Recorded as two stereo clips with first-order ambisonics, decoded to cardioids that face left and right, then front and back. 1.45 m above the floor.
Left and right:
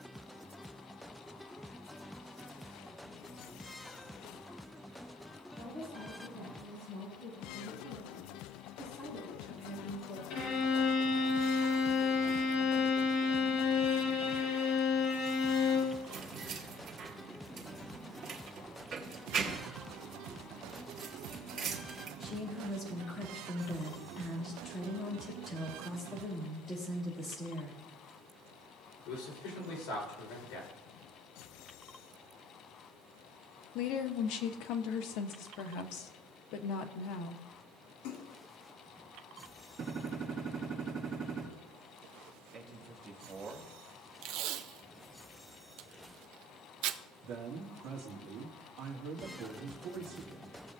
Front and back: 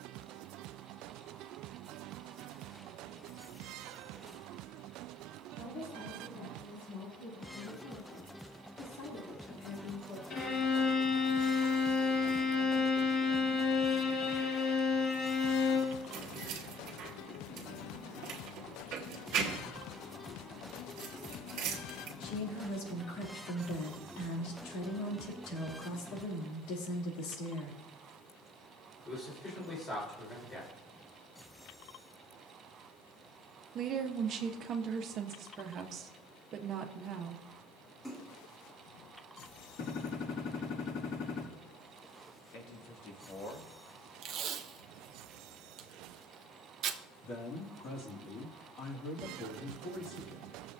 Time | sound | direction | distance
5.6 | a woman speaking | 35° left | 6.5 m
10.3 | a violin | 50° left | 4.5 m
16.1 | keys jangling | 145° right | 1.4 m
22.2 | a woman speaking | 10° left | 2.5 m
29.1 | a man speaking | 70° left | 4 m
33.8 | a woman speaking | 125° left | 1.0 m
38.0 | a splash | 85° left | 2 m
39.8 | a gunshot | 25° right | 4.5 m
42.5 | a man speaking | 25° right | 2.5 m
44.2 | tape being pulled | 125° right | 0.6 m
47.2 | a man speaking | 45° right | 2.5 m